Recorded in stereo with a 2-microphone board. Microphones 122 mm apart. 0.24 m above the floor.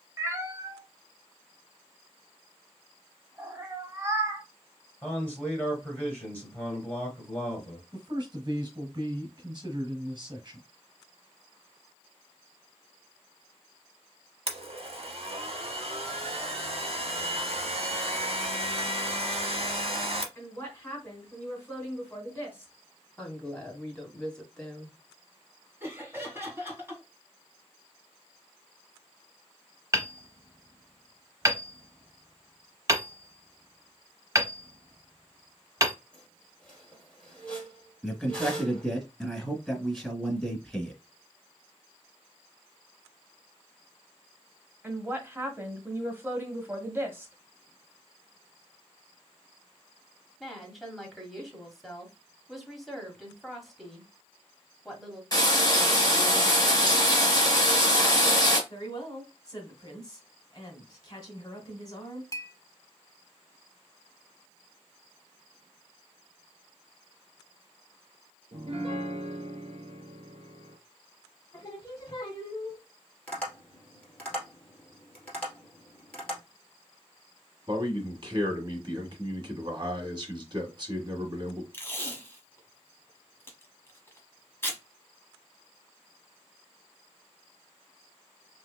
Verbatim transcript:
Hans laid our provisions upon a block of lava. The first of these will be considered in this section. And what happened when you were floating before the disc? I'm glad we don't visit them. We have contracted a debt, and I hope that we shall one day pay it. And what happened when you were floating before the disc? Madge, unlike her usual self, was reserved and frosty. What little... Very well, said the prince, and catching her up in his arm... Bobby didn't care to meet the uncommunicative eyes whose depths he had never been able to...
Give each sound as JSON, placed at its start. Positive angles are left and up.
{"t": 0.2, "sound": "a cat meowing", "side_deg": -25, "distance_m": 0.7}
{"t": 5.0, "sound": "a man speaking", "side_deg": 20, "distance_m": 2.5}
{"t": 7.9, "sound": "a man speaking", "side_deg": -35, "distance_m": 1.5}
{"t": 14.5, "sound": "a blender", "side_deg": -55, "distance_m": 0.8}
{"t": 20.4, "sound": "a woman speaking", "side_deg": 15, "distance_m": 2.5}
{"t": 23.2, "sound": "a woman speaking", "side_deg": 10, "distance_m": 1.7}
{"t": 25.8, "sound": "laughter", "side_deg": -20, "distance_m": 1.9}
{"t": 29.9, "sound": "hammering", "side_deg": -25, "distance_m": 0.8}
{"t": 36.1, "sound": "a squeak", "side_deg": 10, "distance_m": 2.0}
{"t": 38.0, "sound": "a man speaking", "side_deg": 0, "distance_m": 1.1}
{"t": 44.8, "sound": "a woman speaking", "side_deg": -20, "distance_m": 1.0}
{"t": 50.4, "sound": "a woman speaking", "side_deg": 0, "distance_m": 1.3}
{"t": 55.3, "sound": "frying", "side_deg": 30, "distance_m": 1.5}
{"t": 58.7, "sound": "a woman speaking", "side_deg": 30, "distance_m": 1.9}
{"t": 62.3, "sound": "a clink", "side_deg": 25, "distance_m": 0.6}
{"t": 68.5, "sound": "a piano", "side_deg": -60, "distance_m": 0.7}
{"t": 71.5, "sound": "singing", "side_deg": 35, "distance_m": 1.4}
{"t": 73.3, "sound": "tapping", "side_deg": 15, "distance_m": 2.0}
{"t": 77.7, "sound": "a man speaking", "side_deg": -40, "distance_m": 1.5}
{"t": 81.7, "sound": "tape being pulled", "side_deg": 20, "distance_m": 1.1}